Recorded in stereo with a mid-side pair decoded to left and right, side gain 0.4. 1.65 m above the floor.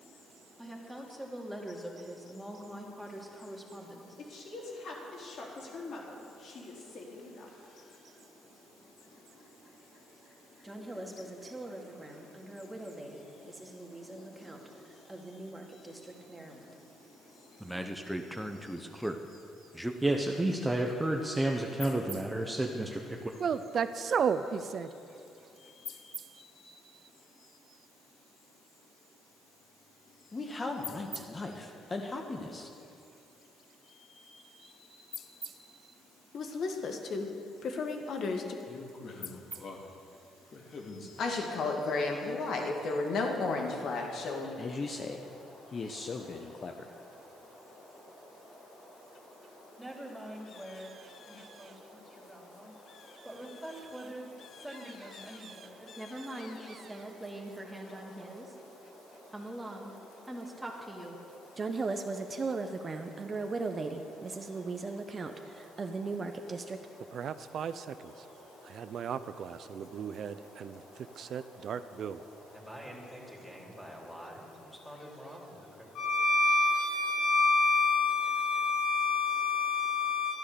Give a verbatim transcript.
I have found several letters of his among my father's correspondence. If she is half as sharp as her mother, she is safe enough. John Hillis was a tiller of the ground under a widow lady, Missus Louisa LeCount, of the Newmarket District, Maryland. The magistrate turned to his clerk. Ju- yes, at least I have heard Sam's account of the matter, said Mister Pickwick. Well, that's so, he said. We have right to life and happiness. He was listless too, preferring others to... I should call it very impolite if there were no orange flags shown. As you say, he is so good and clever. Never mind where, Mister Brownlow, but reflect whether sending them anywhere. Never mind, she said, laying her hand on his. Come along, I must talk to you. John Hillis was a tiller of the ground under a widow lady, Missus Louisa LeCount, of the Newmarket District. Well, perhaps five seconds. I had my opera glass on the blue head and the thick-set dark bill. Have I anything to gain by a lie? Responded Rob.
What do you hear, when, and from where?
0.6 s a woman speaking: 10° right, 3 m
4.2 s a woman speaking: 60° left, 3.5 m
10.6 s a woman speaking: 20° right, 2.5 m
17.6 s a man speaking: 5° right, 1.0 m
20.0 s a man speaking: 20° right, 1.0 m
23.4 s a woman speaking: 55° right, 0.5 m
30.3 s a man speaking: 30° left, 1.5 m
36.3 s a woman speaking: 55° left, 1.7 m
38.7 s a man speaking: 55° left, 2.5 m
41.2 s a woman speaking: 65° left, 2.5 m
44.6 s a man speaking: 40° left, 0.9 m
49.8 s a woman speaking: 10° right, 3.5 m
56.0 s a woman speaking: 15° right, 2.5 m
61.6 s a woman speaking: 40° right, 0.8 m
67.0 s a man speaking: 65° right, 0.5 m
72.5 s a man speaking: straight ahead, 3.5 m
76.0 s a violin: 70° left, 4.5 m